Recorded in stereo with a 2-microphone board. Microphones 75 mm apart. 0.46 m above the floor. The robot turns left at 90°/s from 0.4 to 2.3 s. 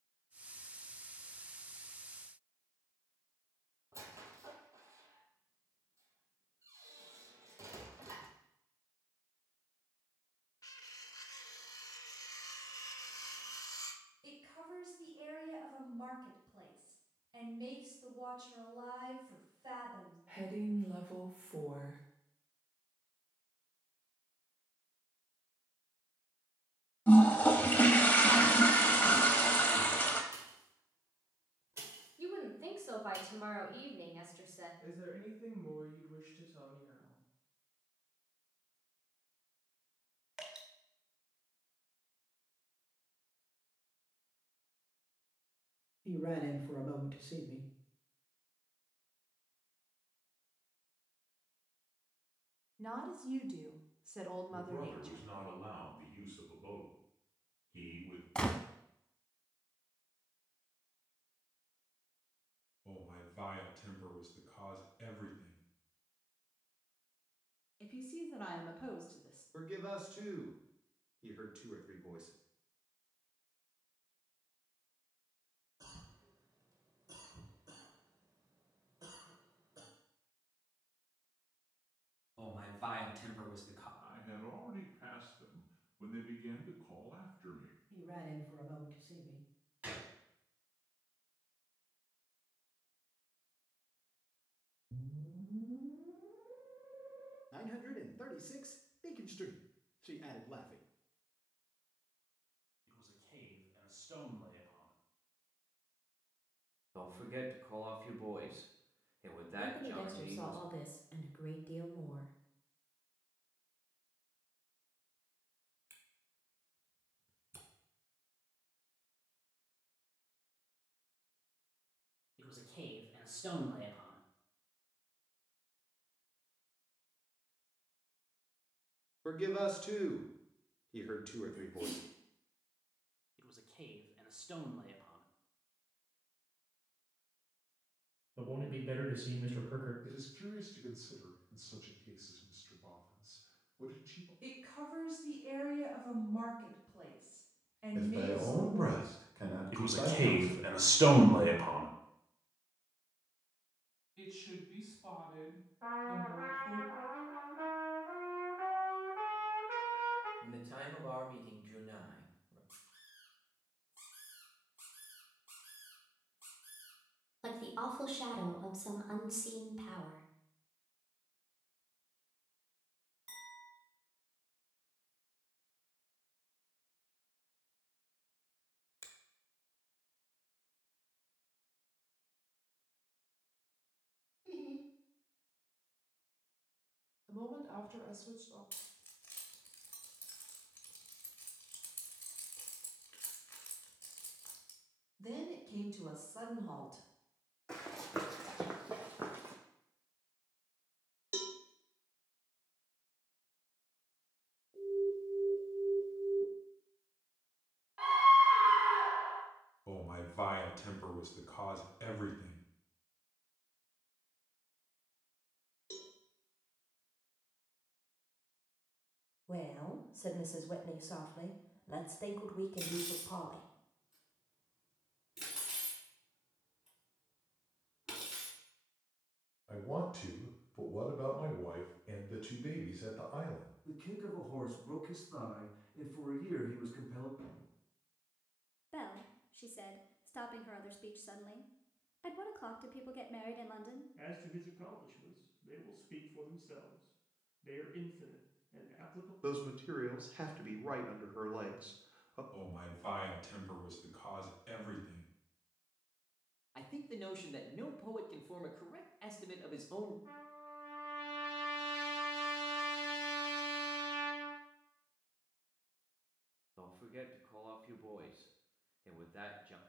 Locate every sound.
3.9 s a squeak: 45° right (ahead or behind), 1.0 m
10.6 s cutlery clinking: 55° left (ahead or behind), 0.5 m
14.2 s a woman speaking: 70° right (ahead or behind), 2.5 m
20.3 s a woman speaking: 20° right (ahead or behind), 1.2 m
27.1 s a toilet flushing: 25° left (ahead or behind), 0.8 m
30.3 s a pop: 40° right (ahead or behind), 1.4 m
32.2 s a woman speaking: 40° right (ahead or behind), 1.4 m
34.8 s a woman speaking: 35° right (ahead or behind), 3 m
40.4 s dripping: 10° right (ahead or behind), 1.1 m
46.0 s a man speaking: 20° left (ahead or behind), 1.0 m
52.8 s a woman speaking: 15° right (ahead or behind), 1.1 m
54.5 s a man speaking: 50° right (ahead or behind), 3 m
58.4 s a gunshot: 15° left (ahead or behind), 0.6 m
62.9 s a man speaking: 5° left (ahead or behind), 3 m
67.8 s a woman speaking: 15° left (ahead or behind), 0.9 m
69.5 s a man speaking: 15° right (ahead or behind), 1.7 m
75.8 s a cough: 60° right (ahead or behind), 1.7 m
82.4 s a man speaking: 5° right (ahead or behind), 3 m
84.0 s a man speaking: 25° right (ahead or behind), 2 m
87.9 s a man speaking: 25° right (ahead or behind), 3.5 m
89.8 s a gunshot: 25° right (ahead or behind), 1.6 m
94.9 s a whoosh: 35° right (ahead or behind), 1.6 m
97.5 s a man speaking: 15° left (ahead or behind), 0.8 m
102.9 s a man speaking: 50° right (ahead or behind), 2 m
107.0 s a man speaking: 35° right (ahead or behind), 1.2 m
109.6 s a woman speaking: 25° left (ahead or behind), 1.2 m
115.9 s a camera shutter: 35° right (ahead or behind), 1.3 m
122.4 s a man speaking: 15° right (ahead or behind), 2 m
129.2 s a man speaking: 10° left (ahead or behind), 0.9 m
131.5 s a sneeze: 30° right (ahead or behind), 3 m
133.4 s a man speaking: 10° right (ahead or behind), 0.8 m
138.4 s a man speaking: 30° right (ahead or behind), 1.7 m
140.0 s a man speaking: 45° right (ahead or behind), 3 m
144.4 s a woman speaking: 25° right (ahead or behind), 2.0 m
147.9 s a man speaking: 50° right (ahead or behind), 1.6 m
149.7 s a man speaking: 50° right (ahead or behind), 1.2 m
154.2 s a woman speaking: centre (ahead or behind), 3 m
155.8 s a trumpet: 35° right (ahead or behind), 2 m
160.4 s a man speaking: 25° right (ahead or behind), 1.9 m
162.7 s a squeak: 25° right (ahead or behind), 3.5 m
167.4 s a woman speaking: 5° right (ahead or behind), 1.7 m
173.3 s a clink: 15° left (ahead or behind), 2.5 m
179.0 s a finger snap: 40° left (ahead or behind), 0.9 m
184.4 s laughter: 15° left (ahead or behind), 3 m
187.3 s a woman speaking: 40° right (ahead or behind), 1.6 m
188.7 s keys jangling: 30° left (ahead or behind), 1.0 m
195.2 s a woman speaking: 50° right (ahead or behind), 2 m
197.7 s running footsteps: 10° left (ahead or behind), 1.7 m; by 199.6 s 35° right (ahead or behind), 1.2 m
201.3 s a cowbell: 30° right (ahead or behind), 0.6 m
204.7 s an alarm: 15° left (ahead or behind), 1.3 m
208.0 s a scream: 15° right (ahead or behind), 0.8 m
209.9 s a man speaking: 35° left (ahead or behind), 1.0 m
215.9 s a cowbell: 35° left (ahead or behind), 0.9 m
219.5 s a woman speaking: 30° left (ahead or behind), 1.3 m
222.8 s cutlery clinking: 5° right (ahead or behind), 2.5 m
229.7 s a man speaking: 10° left (ahead or behind), 1.5 m
233.8 s a man speaking: 10° right (ahead or behind), 3.5 m
237.4 s a cupboard door: 30° right (ahead or behind), 3.5 m
238.9 s a woman speaking: 25° left (ahead or behind), 0.8 m
244.2 s a man speaking: centre (ahead or behind), 3.5 m
249.4 s a man speaking: 20° right (ahead or behind), 1.0 m
252.5 s a man speaking: 5° left (ahead or behind), 2.5 m
256.8 s a man speaking: 10° left (ahead or behind), 0.7 m
260.2 s a trumpet: 40° right (ahead or behind), 3 m
266.8 s a man speaking: 20° right (ahead or behind), 0.7 m